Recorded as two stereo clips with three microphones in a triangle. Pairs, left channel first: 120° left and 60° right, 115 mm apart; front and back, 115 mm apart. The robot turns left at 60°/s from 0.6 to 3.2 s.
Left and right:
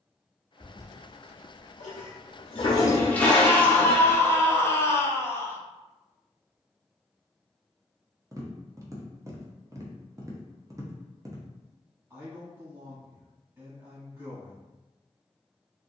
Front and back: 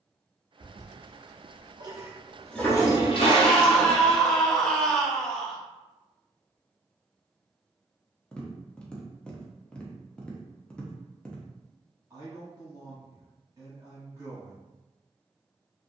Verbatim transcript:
I don't belong here, and I'm going.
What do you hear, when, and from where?
0.6 s a toilet flushing: 165° right, 0.7 m; by 4.2 s 40° left, 0.7 m
3.2 s a scream: 75° left, 0.5 m
8.3 s tapping: 70° right, 0.6 m
12.1 s a man speaking: 130° right, 1.4 m